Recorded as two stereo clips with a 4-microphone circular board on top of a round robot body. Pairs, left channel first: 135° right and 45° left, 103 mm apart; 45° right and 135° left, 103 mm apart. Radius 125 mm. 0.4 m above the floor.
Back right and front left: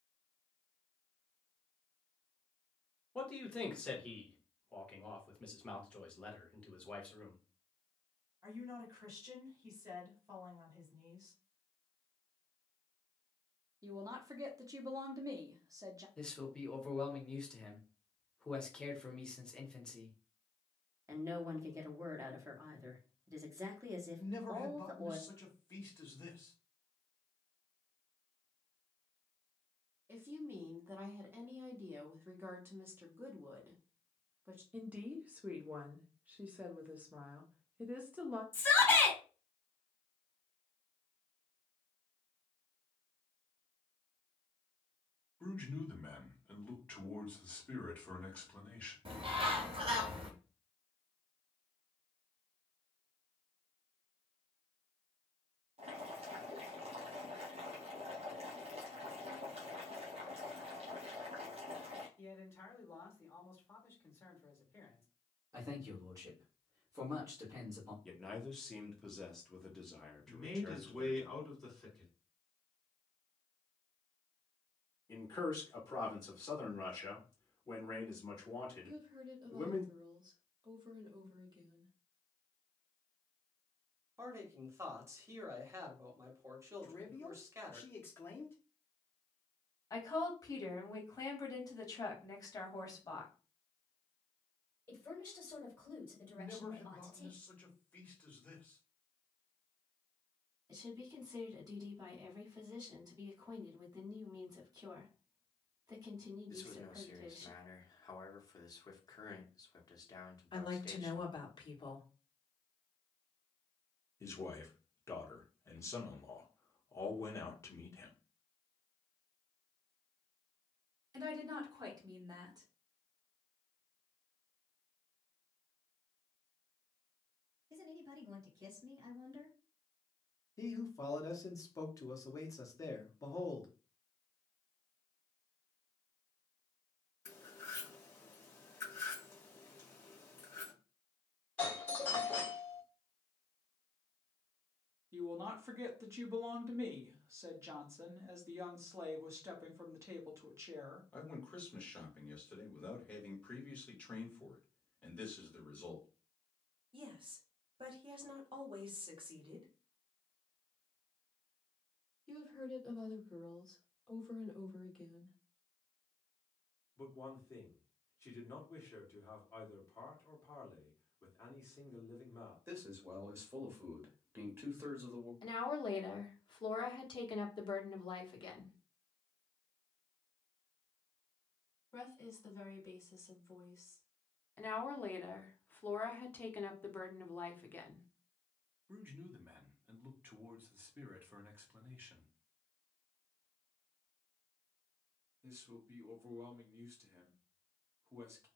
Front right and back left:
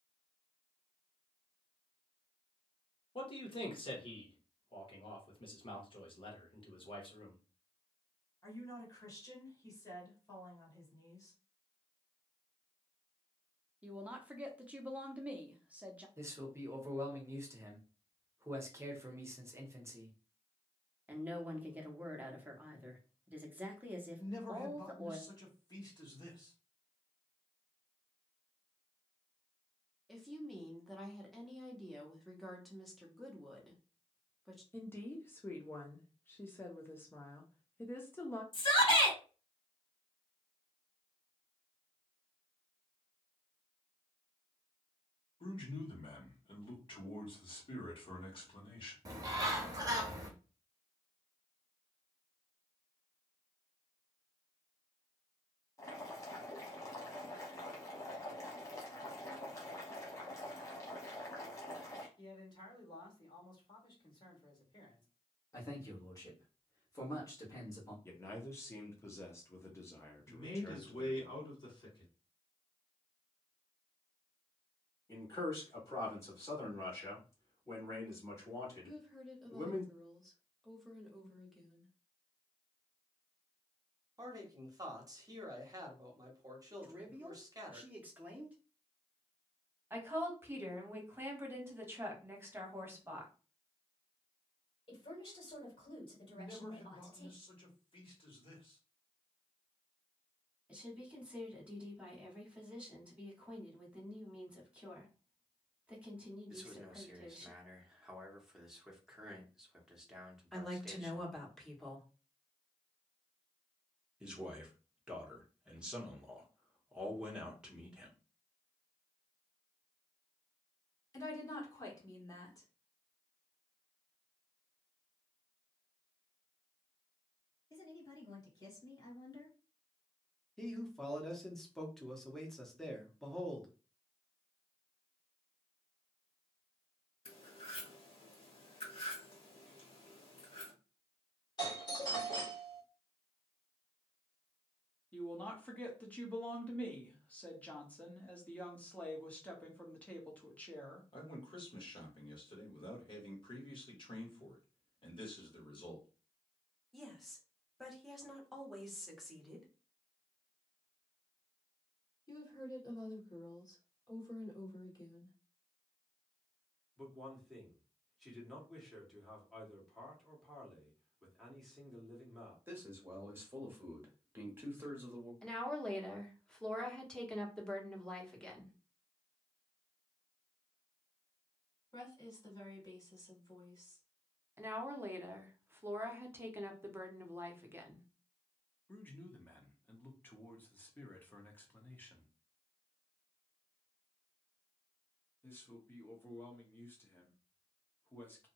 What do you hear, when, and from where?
3.1 s a man speaking: 60° right, 1.3 m
8.4 s a woman speaking: straight ahead, 2 m
13.8 s a woman speaking: 70° left, 0.8 m
16.2 s a man speaking: 155° left, 1.0 m
21.1 s a woman speaking: 75° left, 0.9 m
24.2 s a man speaking: 75° right, 1.4 m
30.1 s a woman speaking: 45° left, 0.9 m
34.7 s a woman speaking: 10° right, 0.8 m
38.5 s a shout: 70° right, 2 m
45.4 s a man speaking: 60° right, 1.6 m
49.0 s a bird: 80° left, 0.6 m
55.8 s boiling: 15° left, 0.7 m
62.2 s a man speaking: 75° right, 1.7 m
65.5 s a man speaking: straight ahead, 1.5 m
68.0 s a man speaking: 55° right, 0.8 m
70.3 s a man speaking: 50° right, 2 m
75.1 s a man speaking: 90° right, 1.8 m
78.8 s a woman speaking: 45° left, 1.3 m
84.2 s a man speaking: 100° left, 1.1 m
86.8 s a man speaking: 170° right, 0.8 m
89.9 s a woman speaking: 170° right, 1.2 m
94.9 s a woman speaking: 65° right, 1.9 m
96.3 s a man speaking: 60° right, 1.7 m
100.7 s a woman speaking: 65° left, 1.5 m
106.5 s a man speaking: 140° right, 1.0 m
110.5 s a woman speaking: 130° right, 1.2 m
114.2 s a man speaking: 150° right, 1.0 m
121.1 s a woman speaking: 5° left, 1.2 m
127.7 s a woman speaking: straight ahead, 2 m
130.6 s a man speaking: 125° right, 0.9 m
137.2 s cutlery clinking: 75° right, 1.8 m
141.6 s a doorbell: 65° right, 1.9 m
145.1 s a woman speaking: 20° left, 1.1 m
151.1 s a man speaking: 60° right, 1.4 m
156.9 s a woman speaking: 45° left, 1.2 m
162.3 s a woman speaking: 55° right, 1.6 m
167.0 s a man speaking: 130° right, 1.4 m
172.7 s a man speaking: 90° left, 1.3 m
175.4 s a woman speaking: 125° right, 1.2 m
181.9 s a woman speaking: 85° right, 2.0 m
184.6 s a woman speaking: 175° left, 0.8 m
188.9 s a man speaking: 5° left, 0.9 m
195.4 s a man speaking: 10° left, 1.1 m